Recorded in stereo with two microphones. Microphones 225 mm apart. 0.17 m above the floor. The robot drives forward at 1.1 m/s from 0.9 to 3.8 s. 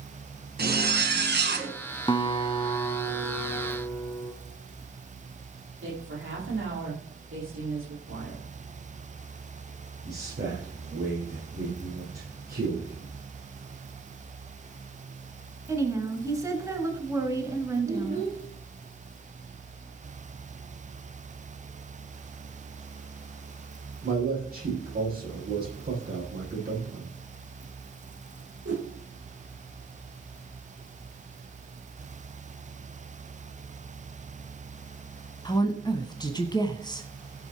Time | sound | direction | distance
0.6 | a zipper | 45° right (ahead or behind) | 1.7 m
2.1 | a guitar | 20° left (ahead or behind) | 0.9 m
5.8 | a woman speaking | 60° right (ahead or behind) | 7.5 m
10.1 | a man speaking | 45° right (ahead or behind) | 7 m
15.7 | a woman speaking | 15° right (ahead or behind) | 2.5 m
17.9 | a child speaking | 40° right (ahead or behind) | 7 m
24.0 | a man speaking | 45° right (ahead or behind) | 8.5 m
28.6 | a whoosh | 55° right (ahead or behind) | 6 m
35.5 | a woman speaking | 20° left (ahead or behind) | 1.2 m